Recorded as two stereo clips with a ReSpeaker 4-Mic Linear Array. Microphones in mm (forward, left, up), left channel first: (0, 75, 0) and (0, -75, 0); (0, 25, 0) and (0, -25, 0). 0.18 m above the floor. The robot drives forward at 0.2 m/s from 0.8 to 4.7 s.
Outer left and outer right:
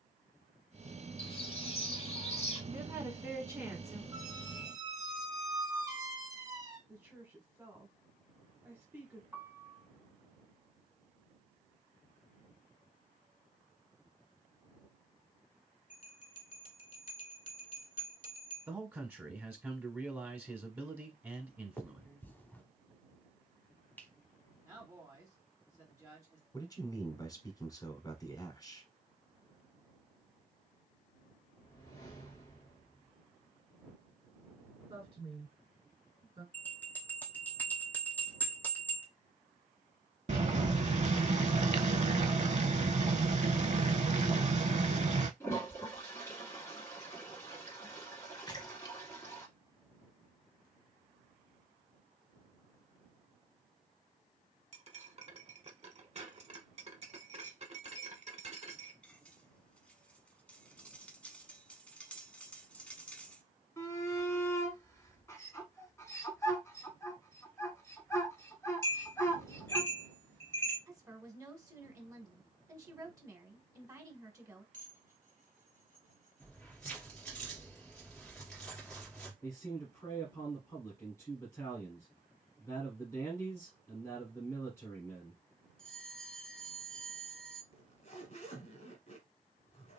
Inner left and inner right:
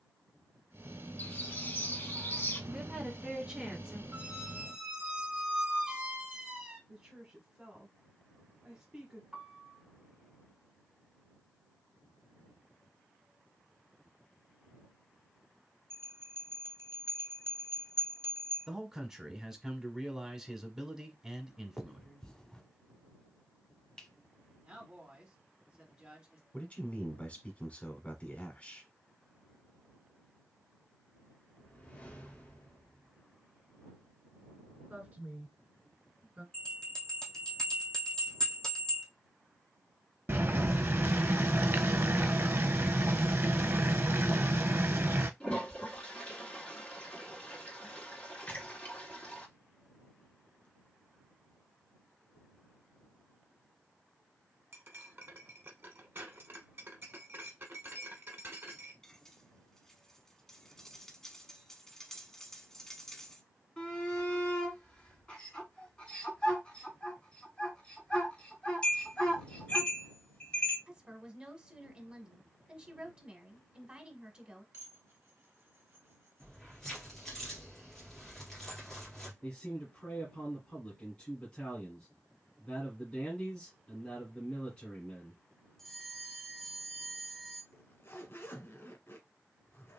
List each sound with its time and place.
1.2 s a bird: 40° left (ahead or behind), 0.7 m; by 2.6 s 45° left (ahead or behind), 0.7 m
2.7 s a woman speaking: 20° right (ahead or behind), 2 m
4.1 s a squeak: 25° right (ahead or behind), 1.0 m
6.9 s a woman speaking: 15° right (ahead or behind), 1.2 m
9.3 s a piano: 20° right (ahead or behind), 1.5 m
15.9 s a bell: 60° right (ahead or behind), 1.1 m
18.7 s a man speaking: 10° right (ahead or behind), 1.0 m
21.8 s a finger snap: 10° left (ahead or behind), 1.0 m
24.6 s a man speaking: 20° right (ahead or behind), 2.0 m
26.5 s a man speaking: 25° left (ahead or behind), 1.2 m
31.6 s a whoosh: 25° left (ahead or behind), 1.9 m
34.9 s a woman speaking: 30° right (ahead or behind), 3 m
36.5 s a bell: 10° left (ahead or behind), 1.3 m
40.3 s boiling: 50° right (ahead or behind), 0.6 m
45.4 s a toilet flushing: 20° left (ahead or behind), 2.5 m
48.5 s a splash: 30° left (ahead or behind), 1.3 m
54.7 s cutlery clinking: 45° right (ahead or behind), 0.8 m
59.0 s cutlery clinking: 10° left (ahead or behind), 0.8 m
63.8 s a shout: 20° left (ahead or behind), 2 m
68.8 s a bell: 15° left (ahead or behind), 2.5 m
70.9 s a woman speaking: 20° right (ahead or behind), 1.1 m
74.7 s dishes clattering: 55° right (ahead or behind), 1.4 m
76.4 s keys jangling: 5° left (ahead or behind), 2 m
79.4 s a man speaking: 20° left (ahead or behind), 1.7 m
85.8 s a bell: 5° left (ahead or behind), 1.0 m
87.7 s a zipper: 50° left (ahead or behind), 1.2 m